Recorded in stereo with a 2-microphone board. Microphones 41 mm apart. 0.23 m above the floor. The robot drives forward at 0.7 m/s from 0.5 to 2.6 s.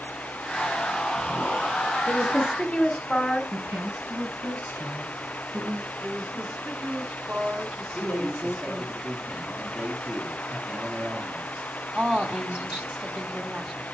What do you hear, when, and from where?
2.1 s a woman speaking: 15° left (ahead or behind), 1.3 m
3.5 s a woman speaking: 60° right (ahead or behind), 3 m
6.0 s a woman speaking: 35° right (ahead or behind), 1.2 m
7.8 s a man speaking: 35° right (ahead or behind), 5.5 m
11.9 s a woman speaking: 25° right (ahead or behind), 1.3 m